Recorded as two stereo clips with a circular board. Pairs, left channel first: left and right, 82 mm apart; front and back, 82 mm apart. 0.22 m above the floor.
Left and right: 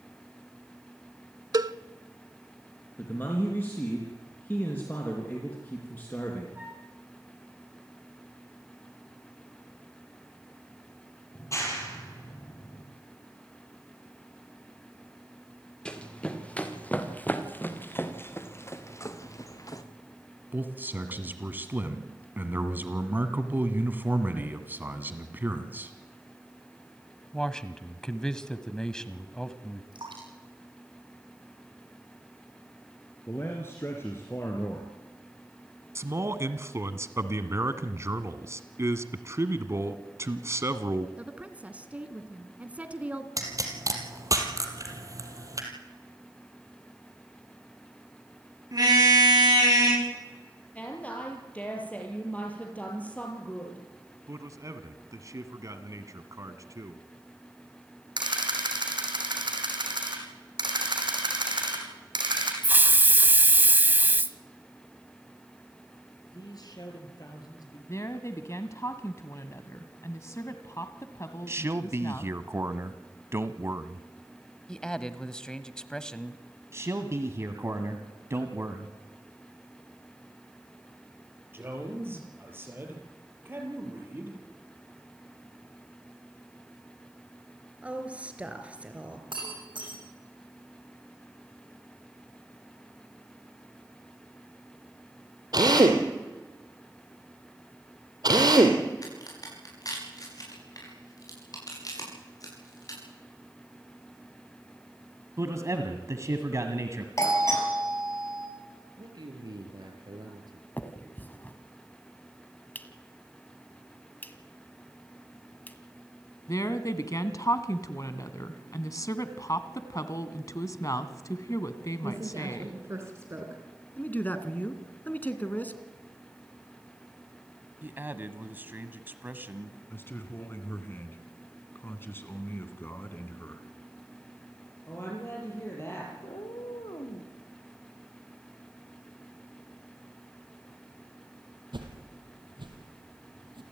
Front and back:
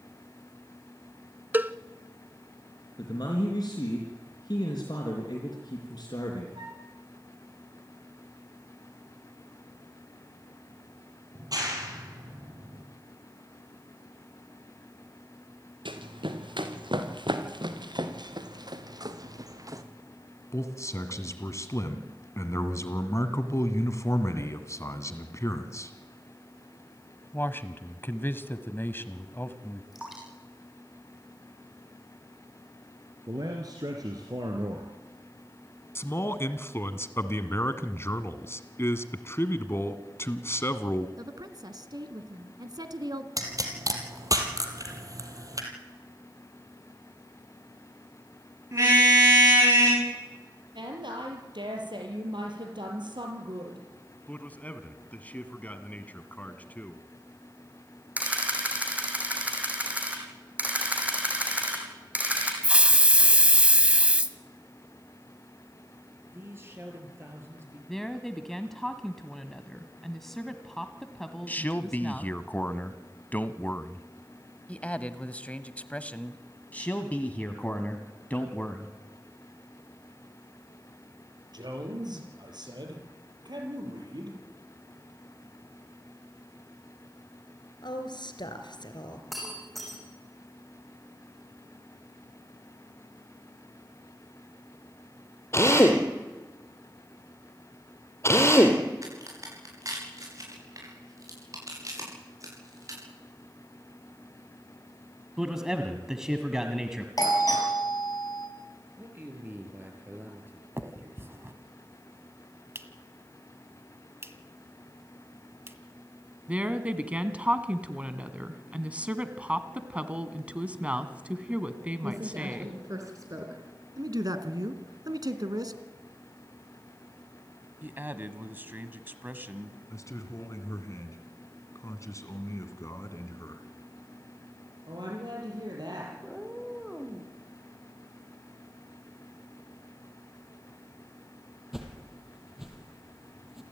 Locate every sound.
1.5 s a cowbell: 115° right, 0.8 m
3.0 s a man speaking: 30° left, 4 m
6.5 s a flute: 155° right, 9.5 m
11.3 s a clap: 140° left, 6 m
15.8 s running footsteps: 170° left, 4 m; by 19.8 s 135° left, 2.5 m
20.5 s a man speaking: 35° right, 2.5 m
27.3 s a man speaking: 20° left, 1.4 m
29.9 s dripping: 95° right, 8 m
33.3 s a man speaking: 145° left, 3 m
36.0 s a man speaking: 50° right, 1.6 m
41.2 s a woman speaking: 160° right, 2 m
43.4 s a pop: 135° right, 3 m
48.7 s a car horn: 130° right, 9.5 m
50.8 s a woman speaking: 160° left, 5 m
54.3 s a man speaking: 65° right, 1.8 m
58.2 s a camera shutter: 110° right, 4.5 m
62.6 s a hiss: 120° right, 1.2 m
66.3 s a man speaking: 120° left, 5.5 m
67.9 s a woman speaking: 85° left, 1.3 m
71.5 s a man speaking: 55° right, 1.2 m
74.7 s a man speaking: 30° left, 1.0 m
76.7 s a man speaking: 60° right, 1.8 m
81.5 s a man speaking: 150° right, 6 m
87.8 s a woman speaking: 15° right, 3 m
89.3 s breaking glass: 90° right, 7.5 m
95.5 s a drill: 55° right, 3.5 m
99.0 s a crack: 130° left, 9.5 m
105.4 s a man speaking: 100° right, 1.7 m
107.2 s a doorbell: 40° left, 6.5 m
109.0 s a man speaking: 115° right, 5.5 m
110.8 s a finger snap: 145° left, 1.6 m
116.5 s a woman speaking: 110° left, 2.0 m
122.0 s a woman speaking: 140° right, 3 m
124.0 s a man speaking: 155° left, 2.5 m
127.8 s a man speaking: 135° right, 1.6 m
129.9 s a man speaking: 35° left, 2.5 m
134.9 s a woman speaking: 150° left, 7 m
136.2 s a cat meowing: 95° left, 4.5 m
141.7 s a whoosh: 95° right, 3.5 m